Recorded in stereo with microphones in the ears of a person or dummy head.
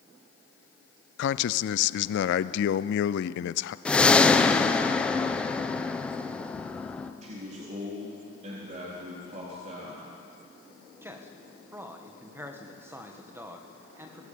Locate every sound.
1.2 s a man speaking: 65° left (ahead or behind), 0.7 m
3.9 s a whoosh: centre (ahead or behind), 1.1 m
7.2 s a man speaking: 45° right (ahead or behind), 4 m
11.0 s a man speaking: 5° right (ahead or behind), 1.7 m